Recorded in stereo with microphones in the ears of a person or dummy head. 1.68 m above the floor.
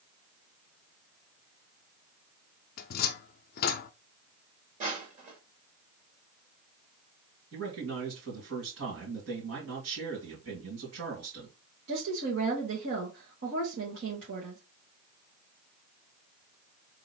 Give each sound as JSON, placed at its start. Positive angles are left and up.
{"t": 2.8, "sound": "a cupboard door", "side_deg": 60, "distance_m": 0.5}
{"t": 4.8, "sound": "crushing", "side_deg": -45, "distance_m": 1.8}
{"t": 7.5, "sound": "a man speaking", "side_deg": -80, "distance_m": 2.5}
{"t": 11.9, "sound": "a woman speaking", "side_deg": -65, "distance_m": 2.0}